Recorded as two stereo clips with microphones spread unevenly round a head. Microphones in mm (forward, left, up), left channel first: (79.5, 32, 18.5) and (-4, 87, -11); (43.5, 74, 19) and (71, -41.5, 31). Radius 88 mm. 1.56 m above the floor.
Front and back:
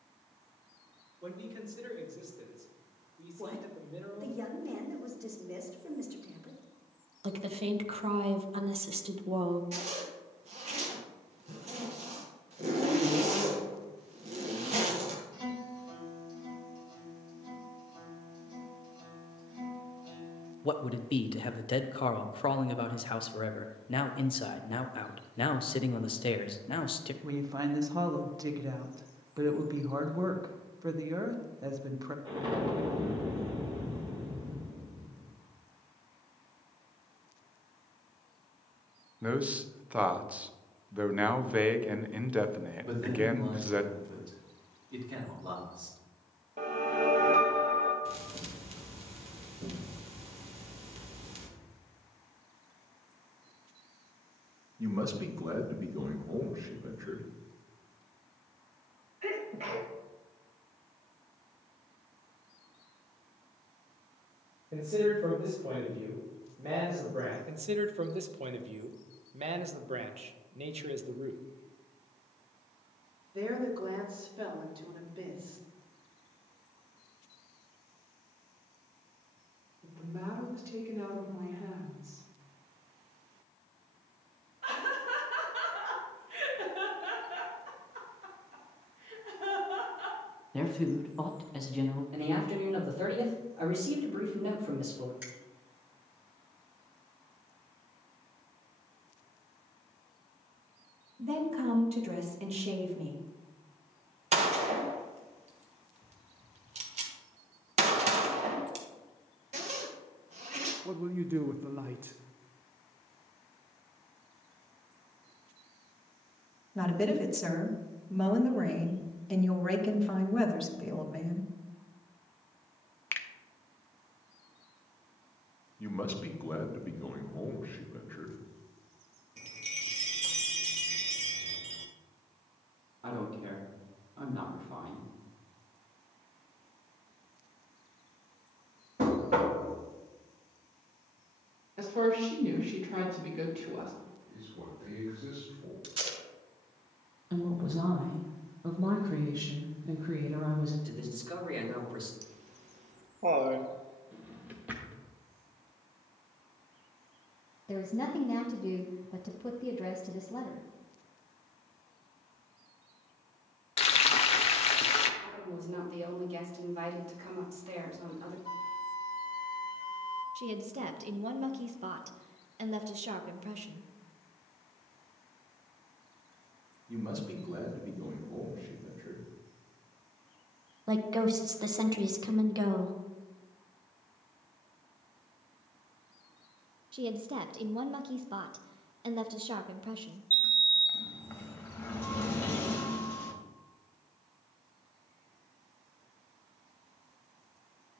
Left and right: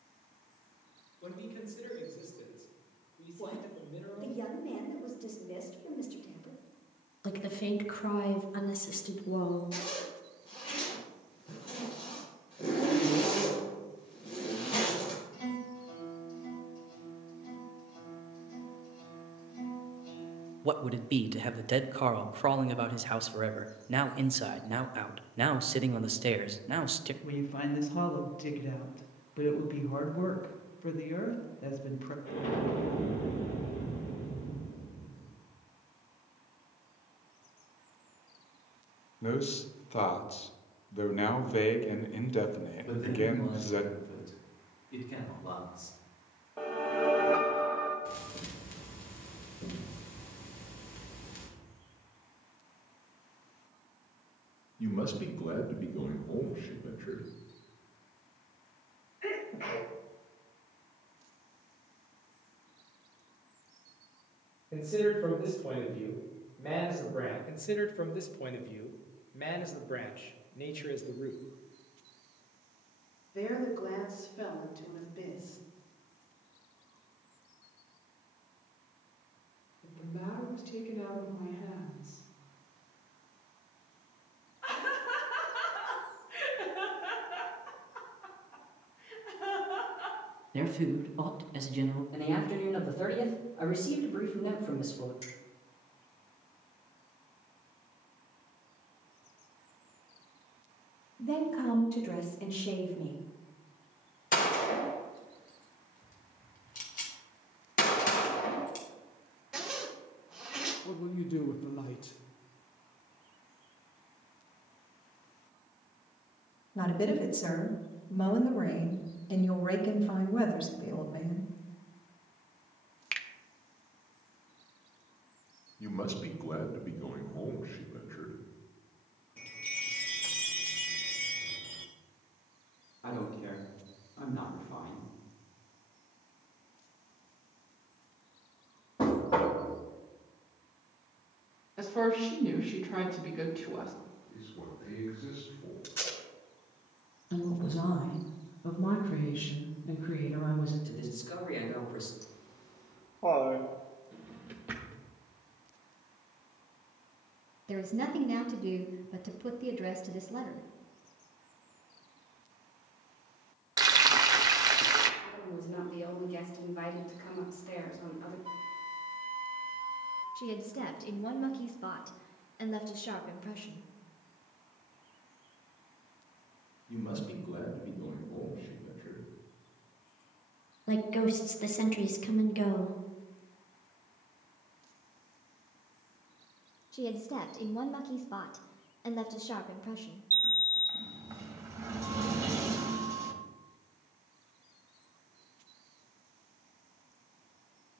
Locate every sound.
1.2 s a man speaking: 105° left, 4 m; by 4.4 s 85° left, 6 m
3.4 s a woman speaking: 85° left, 4.5 m
7.2 s a woman speaking: 125° left, 1.3 m
9.7 s a zipper: 165° left, 1.5 m
15.3 s a guitar: 100° left, 4.5 m
20.6 s a man speaking: 50° right, 0.6 m
27.2 s a woman speaking: 95° left, 1.1 m
32.2 s an explosion: 100° left, 3 m
39.2 s a man speaking: 70° left, 0.9 m
42.8 s a man speaking: 105° left, 4 m
46.6 s a whoosh: 170° right, 0.9 m
48.0 s a thud: 130° left, 2 m
54.8 s a man speaking: 90° left, 2 m
59.2 s a sneeze: 150° left, 2 m
64.7 s a man speaking: 175° right, 2.5 m
67.5 s a man speaking: 130° left, 0.9 m
73.3 s a woman speaking: 110° left, 4 m
79.8 s a woman speaking: 90° left, 5 m
84.6 s laughter: straight behind, 2 m
90.5 s a man speaking: 125° right, 1.0 m
92.1 s a man speaking: 170° left, 4 m
95.2 s a finger snap: 75° left, 4.5 m
101.2 s a woman speaking: 145° left, 2.5 m
104.3 s a gunshot: 145° left, 1.4 m
109.5 s a zipper: 160° right, 0.9 m
110.8 s a man speaking: 65° left, 0.6 m
116.8 s a woman speaking: 55° left, 2 m
123.1 s a finger snap: 20° left, 0.8 m
125.8 s a man speaking: 35° left, 1.8 m
129.4 s a chime: 175° right, 0.7 m
133.0 s a man speaking: 120° left, 5 m
139.0 s knocking: 170° left, 1.9 m
141.8 s a woman speaking: 165° right, 2 m
144.3 s a man speaking: 160° left, 3.5 m
145.8 s tape being pulled: straight behind, 1.4 m
147.3 s a woman speaking: 90° left, 1.6 m
150.8 s a man speaking: 110° left, 4.5 m
152.2 s laughter: straight behind, 0.8 m
154.1 s a drawer: 115° right, 0.9 m
157.7 s a woman speaking: 95° right, 0.8 m
163.8 s frying: 15° right, 0.8 m
165.2 s a woman speaking: 145° left, 3.5 m
168.4 s a flute: 40° right, 0.8 m
170.3 s a woman speaking: 145° left, 1.0 m
176.9 s a man speaking: 95° left, 5 m
180.9 s a woman speaking: 100° left, 1.5 m
186.9 s a woman speaking: 160° left, 0.5 m
190.3 s a sliding door: 45° right, 1.1 m